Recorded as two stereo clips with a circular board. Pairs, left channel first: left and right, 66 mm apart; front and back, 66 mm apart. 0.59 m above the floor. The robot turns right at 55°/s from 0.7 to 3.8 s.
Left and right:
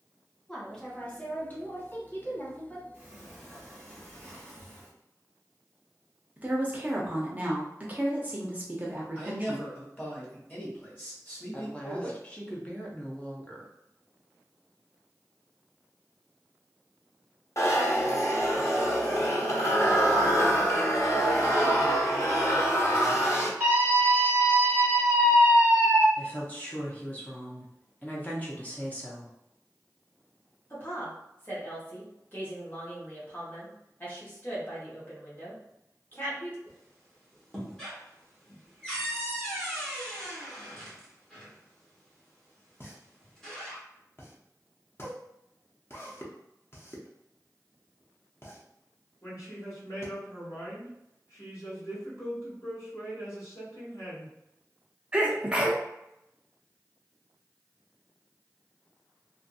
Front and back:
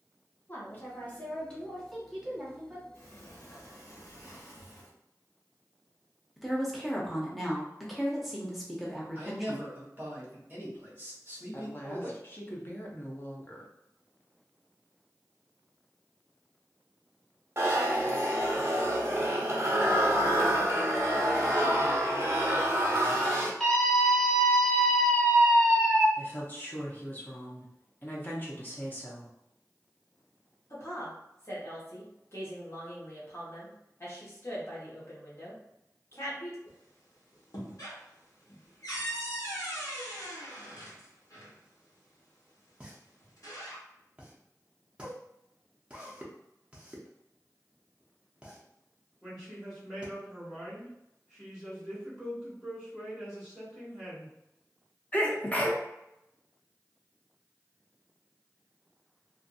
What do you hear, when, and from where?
0.5 s a woman speaking: 15° left, 1.0 m; by 2.8 s 135° left, 1.0 m
2.9 s a sliding door: 35° right, 1.5 m; by 4.9 s 10° left, 1.5 m
6.4 s a woman speaking: 95° right, 0.6 m
9.2 s a man speaking: 135° left, 1.4 m
11.5 s a woman speaking: 30° left, 0.7 m
17.6 s a zipper: 130° left, 0.8 m
23.6 s a scream: 80° right, 1.2 m
26.2 s a woman speaking: 40° left, 0.8 m
30.7 s a woman speaking: 35° left, 1.1 m
36.7 s a squeak: 10° left, 1.3 m
42.8 s a pop: 115° left, 0.6 m
49.2 s a woman speaking: 85° left, 1.6 m
55.1 s a sneeze: 35° right, 0.6 m